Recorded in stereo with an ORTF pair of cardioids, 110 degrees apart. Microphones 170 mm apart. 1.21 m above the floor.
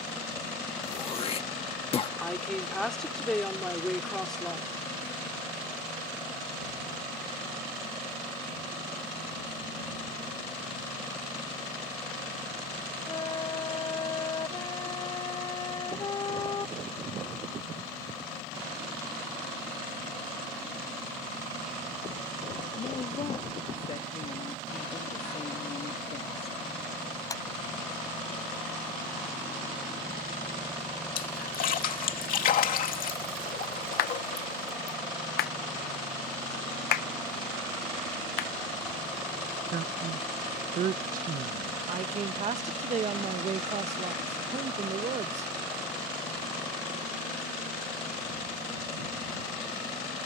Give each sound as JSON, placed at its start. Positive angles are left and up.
{"t": 0.8, "sound": "throat clearing", "azimuth_deg": 35}
{"t": 2.2, "sound": "a woman speaking", "azimuth_deg": 5}
{"t": 13.1, "sound": "a flute", "azimuth_deg": 30}
{"t": 22.8, "sound": "a woman speaking", "azimuth_deg": 35}
{"t": 27.3, "sound": "a clap", "azimuth_deg": 20}
{"t": 31.1, "sound": "a splash", "azimuth_deg": 55}
{"t": 34.0, "sound": "a clap", "azimuth_deg": 65}
{"t": 39.7, "sound": "a woman speaking", "azimuth_deg": -55}
{"t": 41.9, "sound": "a woman speaking", "azimuth_deg": -40}